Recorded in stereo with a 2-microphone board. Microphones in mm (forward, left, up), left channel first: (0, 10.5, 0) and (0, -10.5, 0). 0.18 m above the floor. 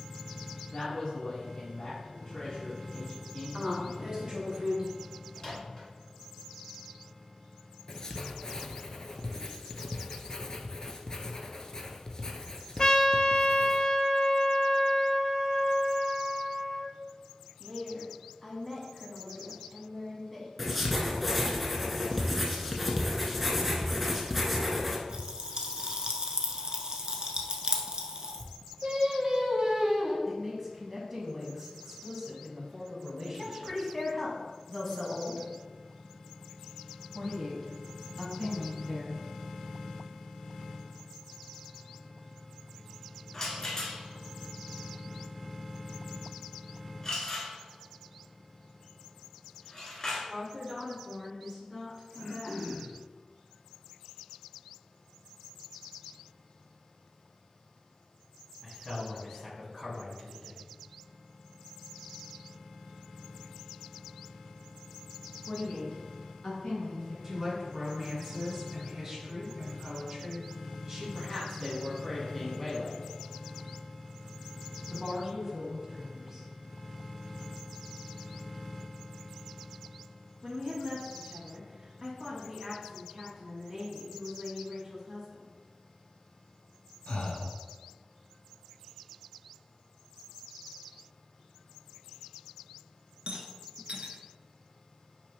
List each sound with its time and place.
0.7 s a man speaking: 40° left (ahead or behind), 1.8 m
3.5 s a woman speaking: 25° right (ahead or behind), 1.8 m
5.3 s a microwave: 30° left (ahead or behind), 1.4 m
7.9 s writing: 35° left (ahead or behind), 0.6 m
12.8 s a trumpet: 30° left (ahead or behind), 0.6 m
17.6 s a woman speaking: 10° left (ahead or behind), 1.2 m
20.6 s writing: 5° left (ahead or behind), 0.8 m
25.1 s a pop: 45° right (ahead or behind), 0.6 m
28.8 s singing: 35° right (ahead or behind), 0.9 m
30.3 s a man speaking: 5° right (ahead or behind), 1.1 m
33.2 s a woman speaking: 10° left (ahead or behind), 1.1 m
37.1 s a woman speaking: 20° left (ahead or behind), 1.0 m
43.3 s a rattle: 25° left (ahead or behind), 1.1 m
50.3 s a woman speaking: centre (ahead or behind), 1.3 m
52.1 s throat clearing: 40° left (ahead or behind), 1.8 m
58.6 s a man speaking: 25° left (ahead or behind), 1.6 m
65.5 s a woman speaking: 50° left (ahead or behind), 1.5 m
67.2 s a woman speaking: 5° right (ahead or behind), 1.8 m
71.1 s a woman speaking: 5° left (ahead or behind), 1.3 m
74.9 s a woman speaking: 20° right (ahead or behind), 1.3 m
80.4 s a woman speaking: 10° right (ahead or behind), 1.3 m
87.1 s breathing: 75° left (ahead or behind), 0.6 m
93.3 s a rattle: 55° right (ahead or behind), 0.5 m